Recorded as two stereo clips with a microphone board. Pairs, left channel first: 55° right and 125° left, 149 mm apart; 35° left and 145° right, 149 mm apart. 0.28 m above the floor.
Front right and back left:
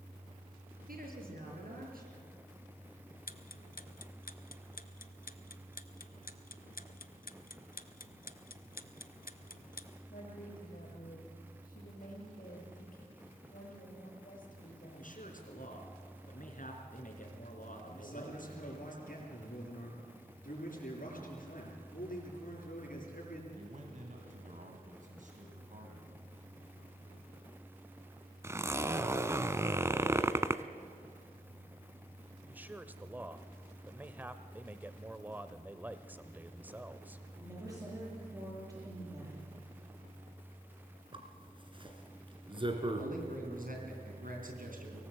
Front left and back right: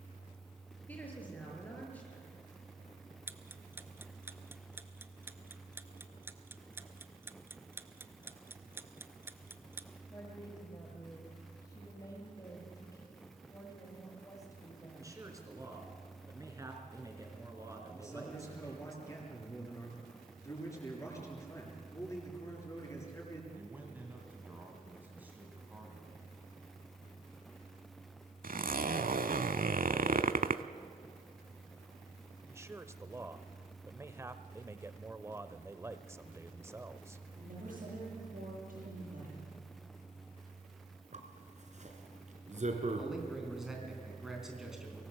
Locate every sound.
0.9 s a woman speaking: 115° left, 6 m
3.3 s ticking: 70° right, 0.9 m
10.1 s a woman speaking: 35° right, 6.5 m
15.0 s a man speaking: 80° right, 4 m
18.0 s a man speaking: 35° right, 6.5 m
23.5 s a man speaking: 135° left, 2.5 m
28.4 s a zipper: 165° right, 0.7 m
32.5 s a man speaking: straight behind, 0.9 m
37.4 s a woman speaking: 170° right, 9.5 m
41.1 s a zipper: straight behind, 2.5 m
43.0 s a man speaking: 125° left, 4 m